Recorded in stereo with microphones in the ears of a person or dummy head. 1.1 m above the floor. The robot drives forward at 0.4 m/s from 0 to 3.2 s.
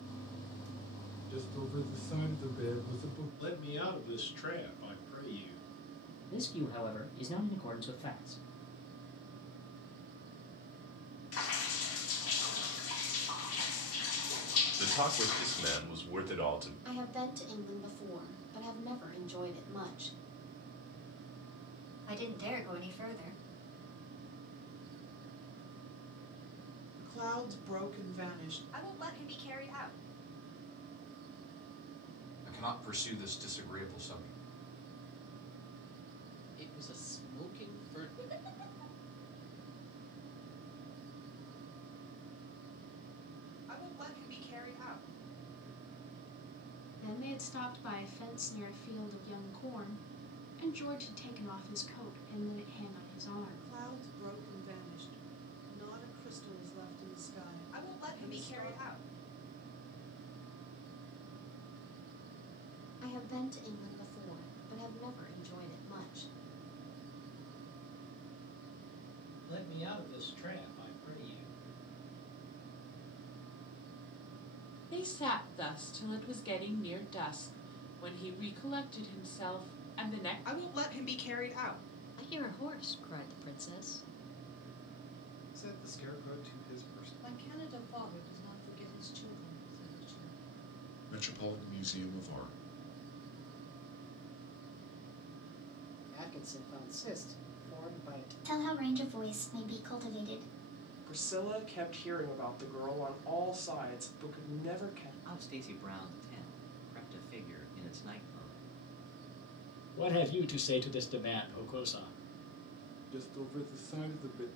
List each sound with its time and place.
1.3 s a man speaking: 10° left (ahead or behind), 2 m
3.4 s a man speaking: 55° left (ahead or behind), 1.1 m
6.3 s a man speaking: 20° left (ahead or behind), 0.5 m
11.3 s dripping: 65° left (ahead or behind), 0.6 m
14.8 s a man speaking: 10° right (ahead or behind), 1.1 m
16.9 s a woman speaking: 10° right (ahead or behind), 1.5 m
22.1 s a woman speaking: 25° right (ahead or behind), 2 m
27.0 s a woman speaking: 35° right (ahead or behind), 1.0 m
28.7 s a woman speaking: 10° left (ahead or behind), 2.5 m
32.5 s a man speaking: 20° left (ahead or behind), 1.6 m
36.6 s a woman speaking: 35° left (ahead or behind), 1.2 m
38.2 s a giggle: 10° right (ahead or behind), 2 m
43.7 s a woman speaking: 15° right (ahead or behind), 1.2 m
47.0 s a woman speaking: 70° left (ahead or behind), 1.2 m
53.5 s a woman speaking: 35° right (ahead or behind), 0.9 m
57.7 s a woman speaking: 65° left (ahead or behind), 0.8 m
63.0 s a woman speaking: 45° left (ahead or behind), 1.0 m
69.5 s a man speaking: 60° left (ahead or behind), 1.5 m
74.9 s a woman speaking: 20° left (ahead or behind), 0.7 m
80.5 s a woman speaking: 55° left (ahead or behind), 0.9 m
82.2 s a woman speaking: 20° left (ahead or behind), 0.5 m
85.5 s a man speaking: 50° left (ahead or behind), 0.6 m
87.2 s a woman speaking: 50° left (ahead or behind), 1.3 m
91.1 s a man speaking: 60° left (ahead or behind), 0.7 m
96.1 s a man speaking: 10° left (ahead or behind), 0.6 m
98.4 s a woman speaking: 10° right (ahead or behind), 1.7 m
101.1 s a woman speaking: 5° left (ahead or behind), 1.2 m
105.2 s a man speaking: 55° right (ahead or behind), 1.0 m
110.0 s a man speaking: 85° left, 0.9 m
113.1 s a man speaking: 5° right (ahead or behind), 0.6 m